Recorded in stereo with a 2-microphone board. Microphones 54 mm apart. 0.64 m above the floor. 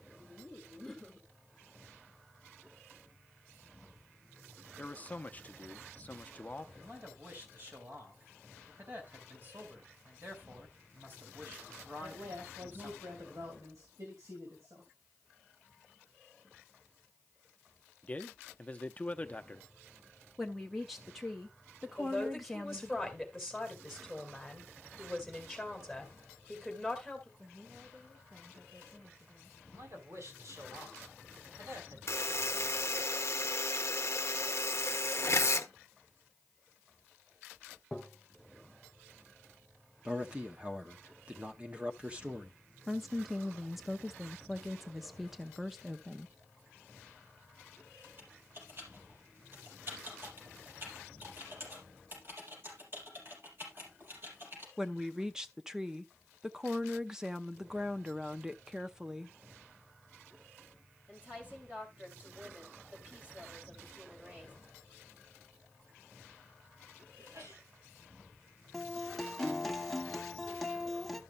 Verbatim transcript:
There was so much to do, so much to all. You might have wished to show off. The cadet had been sober, and therefore must have wished to thrive. At last, like most rapid developments, it exceeded itself. Did and visited two other doctors. When we reached the tree, the coroner Although the king was frightened at the sight of this tall man, who was an enchanter, he could not help it. You might have wished to show off. Dorothea, however, did not interrupt her story. Constantine spoke as the floodgates of his speech had burst open. When we reached the tree, the coroner examined the ground around it carefully. Enticing doctrine to women, the peace lovers of the human race.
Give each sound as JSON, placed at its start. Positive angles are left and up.
{"t": 0.2, "sound": "laughter", "side_deg": 5, "distance_m": 1.3}
{"t": 4.8, "sound": "a man speaking", "side_deg": 30, "distance_m": 0.6}
{"t": 6.8, "sound": "a man speaking", "side_deg": -40, "distance_m": 3.5}
{"t": 12.0, "sound": "a man speaking", "side_deg": -75, "distance_m": 3.5}
{"t": 18.0, "sound": "a man speaking", "side_deg": 25, "distance_m": 0.7}
{"t": 20.4, "sound": "a woman speaking", "side_deg": 0, "distance_m": 0.8}
{"t": 22.0, "sound": "a man speaking", "side_deg": -5, "distance_m": 3.0}
{"t": 27.4, "sound": "a woman speaking", "side_deg": -60, "distance_m": 5.5}
{"t": 29.7, "sound": "a man speaking", "side_deg": -80, "distance_m": 6.0}
{"t": 32.1, "sound": "a buzzer", "side_deg": 60, "distance_m": 0.8}
{"t": 37.9, "sound": "tapping", "side_deg": 0, "distance_m": 0.6}
{"t": 40.0, "sound": "a man speaking", "side_deg": -25, "distance_m": 1.2}
{"t": 42.9, "sound": "a woman speaking", "side_deg": 0, "distance_m": 0.7}
{"t": 48.2, "sound": "typing on a keyboard", "side_deg": -45, "distance_m": 4.5}
{"t": 54.8, "sound": "a woman speaking", "side_deg": -10, "distance_m": 0.6}
{"t": 61.1, "sound": "a woman speaking", "side_deg": -25, "distance_m": 3.5}
{"t": 67.2, "sound": "a sneeze", "side_deg": -75, "distance_m": 6.0}
{"t": 68.7, "sound": "a guitar", "side_deg": 0, "distance_m": 0.9}